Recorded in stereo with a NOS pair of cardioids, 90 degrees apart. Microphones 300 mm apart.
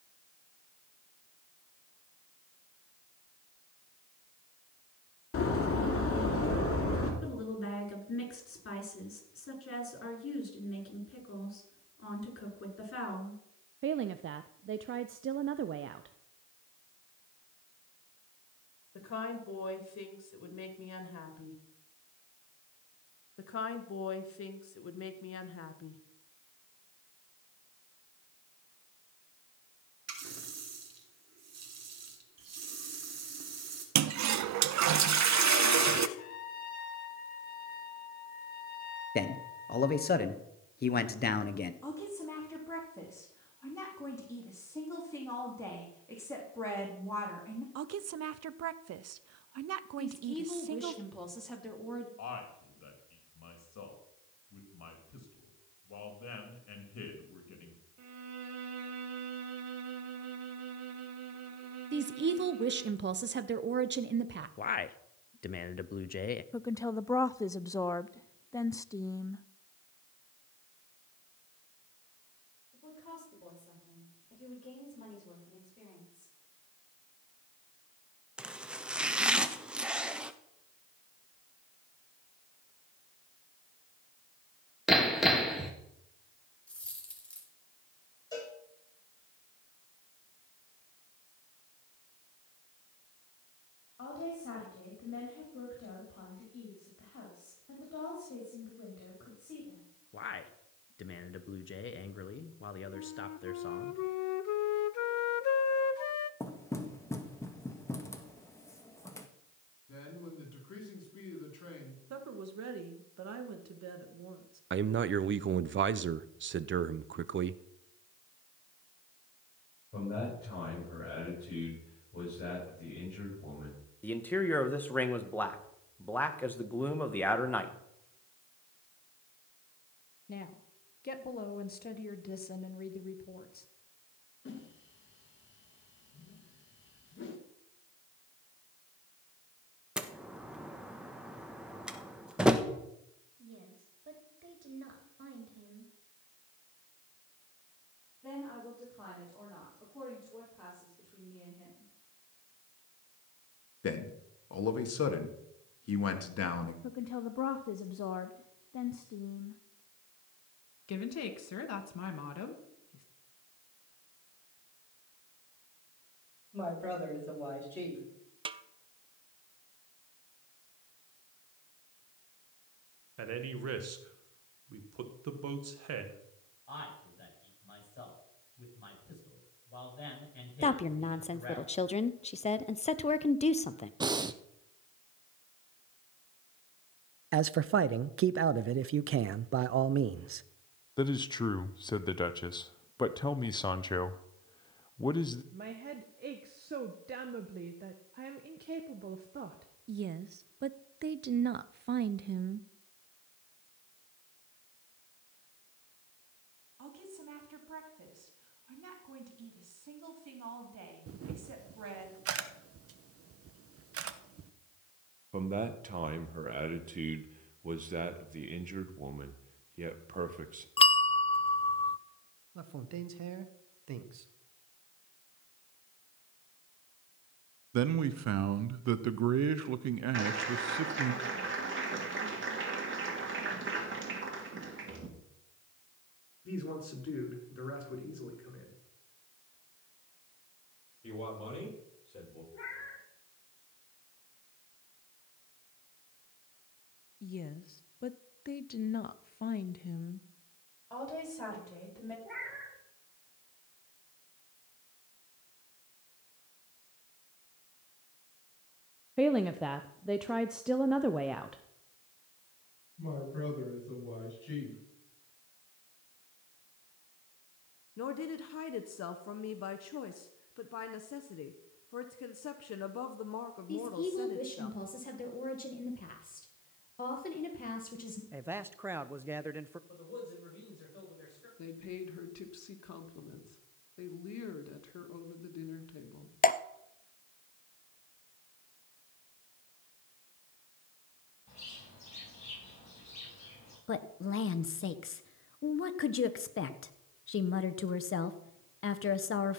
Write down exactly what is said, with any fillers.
Put a little bag of mixed spices, such as are used in making pickles, on to cook with the fowl. Failing of that, they tried still another way out. The kind boy thinks it would make me unhappy. The kind boy thinks it would make me unhappy. Then, all of a sudden, he went down again. I'll get some after breakfast. I'm not going to eat a single thing all day, except bread, water, and I'll get some after breakfast. I'm not going These to eat a single... wish impulses have their origin. I did that eat myself, with my pistol, while them and Hid were getting... These evil wish impulses have their origin in the pack. Why? Demanded a blue jay. Cook until the broth is absorbed, then steam. It would cost the boy something, if he would gain his money's worth in experience. All day Saturday, the men had worked out upon the eaves of the house, and the dolls facing the window could see them. Why? Demanded a blue jay angrily, while the others stopped their song. Then, when the decreasing speed of the train... Supper was ready, but I went to bed at once. I am not your legal advisor, said Durham quickly. From that time, her attitude was that of the injured woman. The interior of this ring was black, black as the gloom of the outer night. Now, get below and study your Dissen and read the reports. Yes, but they did not find him. Then I will decline it or not, according to what passes between me and him. Then, all of a sudden, he went down. Cook until the broth is absorbed, then steam. Give and take, sir. That's my motto. My brother is a wise chief. At any risk, we put the boat's head. I did that eat myself, with my pistol, while them and him... Stop your nonsense, little children, she said, and set to work and do something. As for fighting, keep out of it if you can, by all means. That is true, said the Duchess. But tell me, Sancho, what is... My head aches so damnably that I am incapable of thought. Yes, but they did not find him. I'll get some after breakfast. I'm not going to eat a single thing all day, except bread. From that time, her attitude was that of the injured woman, yet perfect. La Fontaine's hair thinks. Then we found that the grayish-looking ash was sifting. These once subdued, the rest would easily come in. You want money? Said Wolf. Yes, but they did not find him. All day Saturday, the men... Failing of that, they tried still another way out. My brother is a wise chief. Nor did it hide itself from me by choice, but by necessity, for its conception above the mark of mortal set itself. These evil wish impulses have their origin in the past. Often in a past which is... A vast crowd was gathered in... But the woods and ravines are filled with their skirts. They paid her tipsy compliments. They leered at her over the dinner table. But land's sakes, what could you expect? She muttered to herself, after a sorrowful...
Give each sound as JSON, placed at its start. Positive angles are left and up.
{"t": 5.3, "sound": "a door slam", "azimuth_deg": 50, "distance_m": 2.5}
{"t": 7.2, "sound": "a woman speaking", "azimuth_deg": 45, "distance_m": 5.5}
{"t": 13.8, "sound": "a woman speaking", "azimuth_deg": -45, "distance_m": 0.6}
{"t": 18.9, "sound": "a woman speaking", "azimuth_deg": 60, "distance_m": 2.5}
{"t": 23.4, "sound": "a woman speaking", "azimuth_deg": 50, "distance_m": 1.6}
{"t": 30.1, "sound": "a running tap", "azimuth_deg": -60, "distance_m": 3.0}
{"t": 34.0, "sound": "a toilet flushing", "azimuth_deg": -70, "distance_m": 0.5}
{"t": 36.2, "sound": "a trumpet", "azimuth_deg": 30, "distance_m": 2.5}
{"t": 39.1, "sound": "a man speaking", "azimuth_deg": 30, "distance_m": 1.2}
{"t": 41.8, "sound": "a woman speaking", "azimuth_deg": 10, "distance_m": 3.5}
{"t": 47.8, "sound": "a woman speaking", "azimuth_deg": -60, "distance_m": 0.8}
{"t": 50.0, "sound": "a woman speaking", "azimuth_deg": 0, "distance_m": 3.5}
{"t": 52.2, "sound": "a man speaking", "azimuth_deg": 60, "distance_m": 2.5}
{"t": 58.0, "sound": "a violin", "azimuth_deg": -60, "distance_m": 1.5}
{"t": 61.9, "sound": "a woman speaking", "azimuth_deg": -35, "distance_m": 1.1}
{"t": 64.6, "sound": "a man speaking", "azimuth_deg": 30, "distance_m": 0.6}
{"t": 66.5, "sound": "a woman speaking", "azimuth_deg": 10, "distance_m": 0.5}
{"t": 72.7, "sound": "a woman speaking", "azimuth_deg": 25, "distance_m": 7.0}
{"t": 78.4, "sound": "chopping", "azimuth_deg": -5, "distance_m": 0.9}
{"t": 84.9, "sound": "hammering", "azimuth_deg": 0, "distance_m": 2.0}
{"t": 86.7, "sound": "a dropped coin", "azimuth_deg": 5, "distance_m": 3.0}
{"t": 88.3, "sound": "a cowbell", "azimuth_deg": 10, "distance_m": 6.5}
{"t": 94.0, "sound": "a woman speaking", "azimuth_deg": 45, "distance_m": 4.0}
{"t": 100.1, "sound": "a man speaking", "azimuth_deg": 40, "distance_m": 1.1}
{"t": 102.9, "sound": "a flute", "azimuth_deg": 70, "distance_m": 0.6}
{"t": 106.4, "sound": "knocking", "azimuth_deg": 10, "distance_m": 1.7}
{"t": 109.9, "sound": "a man speaking", "azimuth_deg": 50, "distance_m": 4.0}
{"t": 112.1, "sound": "a woman speaking", "azimuth_deg": -60, "distance_m": 2.0}
{"t": 114.7, "sound": "a man speaking", "azimuth_deg": -40, "distance_m": 0.7}
{"t": 119.9, "sound": "a man speaking", "azimuth_deg": 30, "distance_m": 7.5}
{"t": 124.0, "sound": "a man speaking", "azimuth_deg": 5, "distance_m": 1.7}
{"t": 130.3, "sound": "a woman speaking", "azimuth_deg": 30, "distance_m": 1.6}
{"t": 134.4, "sound": "a whoosh", "azimuth_deg": 40, "distance_m": 1.9}
{"t": 140.0, "sound": "a door slam", "azimuth_deg": -5, "distance_m": 1.4}
{"t": 143.4, "sound": "a woman speaking", "azimuth_deg": -40, "distance_m": 3.5}
{"t": 148.2, "sound": "a woman speaking", "azimuth_deg": 5, "distance_m": 5.0}
{"t": 153.8, "sound": "a man speaking", "azimuth_deg": 55, "distance_m": 1.8}
{"t": 156.8, "sound": "a woman speaking", "azimuth_deg": 65, "distance_m": 0.9}
{"t": 160.9, "sound": "a woman speaking", "azimuth_deg": 60, "distance_m": 1.4}
{"t": 166.5, "sound": "a woman speaking", "azimuth_deg": 5, "distance_m": 6.5}
{"t": 168.4, "sound": "a snare drum", "azimuth_deg": -20, "distance_m": 0.6}
{"t": 173.2, "sound": "a man speaking", "azimuth_deg": -55, "distance_m": 1.8}
{"t": 176.7, "sound": "a man speaking", "azimuth_deg": 30, "distance_m": 8.5}
{"t": 180.6, "sound": "a woman speaking", "azimuth_deg": 20, "distance_m": 0.8}
{"t": 184.0, "sound": "breathing", "azimuth_deg": -15, "distance_m": 0.7}
{"t": 187.3, "sound": "a man speaking", "azimuth_deg": -50, "distance_m": 0.5}
{"t": 191.0, "sound": "a man speaking", "azimuth_deg": 15, "distance_m": 0.8}
{"t": 195.5, "sound": "a woman speaking", "azimuth_deg": -35, "distance_m": 1.0}
{"t": 199.9, "sound": "a woman speaking", "azimuth_deg": -35, "distance_m": 0.6}
{"t": 206.8, "sound": "a woman speaking", "azimuth_deg": -60, "distance_m": 3.5}
{"t": 211.1, "sound": "a camera shutter", "azimuth_deg": -50, "distance_m": 1.1}
{"t": 215.3, "sound": "a man speaking", "azimuth_deg": -25, "distance_m": 1.4}
{"t": 220.8, "sound": "a bell", "azimuth_deg": 20, "distance_m": 0.6}
{"t": 222.6, "sound": "a man speaking", "azimuth_deg": -65, "distance_m": 1.2}
{"t": 227.7, "sound": "a man speaking", "azimuth_deg": -65, "distance_m": 0.9}
{"t": 230.1, "sound": "a clap", "azimuth_deg": -40, "distance_m": 3.0}
{"t": 236.4, "sound": "a man speaking", "azimuth_deg": 45, "distance_m": 5.5}
{"t": 241.0, "sound": "a man speaking", "azimuth_deg": 20, "distance_m": 6.0}
{"t": 242.5, "sound": "a cat meowing", "azimuth_deg": 55, "distance_m": 3.5}
{"t": 247.2, "sound": "a woman speaking", "azimuth_deg": 30, "distance_m": 0.7}
{"t": 250.9, "sound": "a woman speaking", "azimuth_deg": 10, "distance_m": 8.5}
{"t": 252.2, "sound": "a cat meowing", "azimuth_deg": 0, "distance_m": 4.0}
{"t": 259.2, "sound": "a woman speaking", "azimuth_deg": -5, "distance_m": 0.7}
{"t": 263.0, "sound": "a woman speaking", "azimuth_deg": 40, "distance_m": 6.5}
{"t": 268.0, "sound": "a woman speaking", "azimuth_deg": 60, "distance_m": 1.0}
{"t": 273.7, "sound": "a woman speaking", "azimuth_deg": 30, "distance_m": 2.0}
{"t": 278.3, "sound": "a man speaking", "azimuth_deg": -10, "distance_m": 0.8}
{"t": 279.9, "sound": "a man speaking", "azimuth_deg": 35, "distance_m": 6.0}
{"t": 281.6, "sound": "a woman speaking", "azimuth_deg": 70, "distance_m": 1.8}
{"t": 286.4, "sound": "dripping", "azimuth_deg": 30, "distance_m": 0.5}
{"t": 291.5, "sound": "a bird", "azimuth_deg": 25, "distance_m": 6.0}
{"t": 293.9, "sound": "a woman speaking", "azimuth_deg": 45, "distance_m": 1.2}